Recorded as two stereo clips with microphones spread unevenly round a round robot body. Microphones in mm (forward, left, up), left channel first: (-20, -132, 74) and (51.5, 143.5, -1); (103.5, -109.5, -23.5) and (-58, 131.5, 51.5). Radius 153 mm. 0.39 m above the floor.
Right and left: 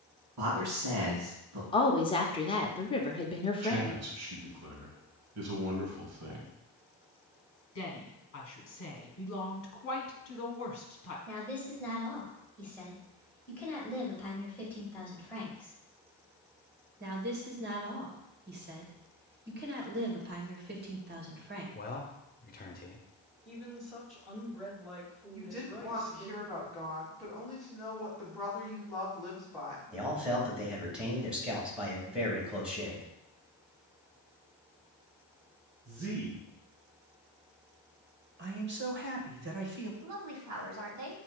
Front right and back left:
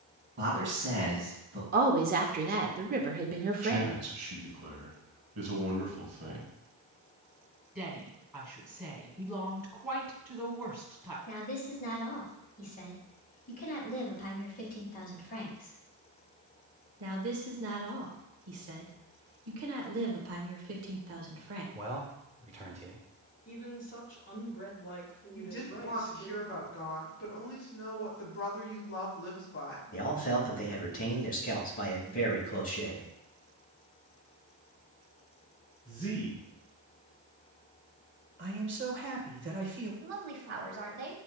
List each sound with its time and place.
0.4 s a man speaking: 70° left, 3 m
1.7 s a woman speaking: 170° left, 0.8 m
3.6 s a man speaking: 80° left, 1.9 m
7.8 s a woman speaking: 135° right, 1.4 m
11.3 s a woman speaking: 10° right, 2 m
17.0 s a woman speaking: 85° left, 1.8 m
21.8 s a man speaking: 160° right, 1.2 m
23.4 s a woman speaking: 10° right, 2.5 m
25.3 s a woman speaking: 10° right, 3.5 m
29.9 s a man speaking: 5° right, 2 m
35.9 s a man speaking: 25° left, 3 m
38.4 s a man speaking: 70° left, 1.9 m
40.0 s a woman speaking: 85° left, 2 m